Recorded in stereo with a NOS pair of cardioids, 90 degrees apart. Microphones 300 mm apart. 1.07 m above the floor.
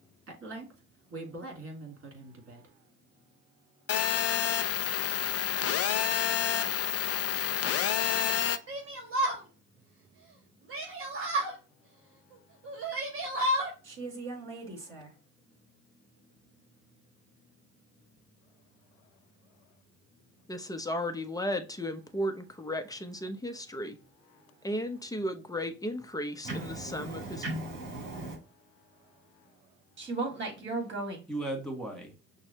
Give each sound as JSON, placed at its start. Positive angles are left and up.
{"t": 0.3, "sound": "a woman speaking", "azimuth_deg": -45, "distance_m": 3.0}
{"t": 3.9, "sound": "a phone buzzing", "azimuth_deg": 55, "distance_m": 0.6}
{"t": 8.7, "sound": "a shout", "azimuth_deg": -45, "distance_m": 1.6}
{"t": 13.8, "sound": "a woman speaking", "azimuth_deg": -45, "distance_m": 3.5}
{"t": 20.5, "sound": "a woman speaking", "azimuth_deg": 10, "distance_m": 0.8}
{"t": 26.4, "sound": "ticking", "azimuth_deg": -40, "distance_m": 3.0}
{"t": 30.0, "sound": "a woman speaking", "azimuth_deg": -40, "distance_m": 3.0}
{"t": 31.3, "sound": "a man speaking", "azimuth_deg": 0, "distance_m": 2.0}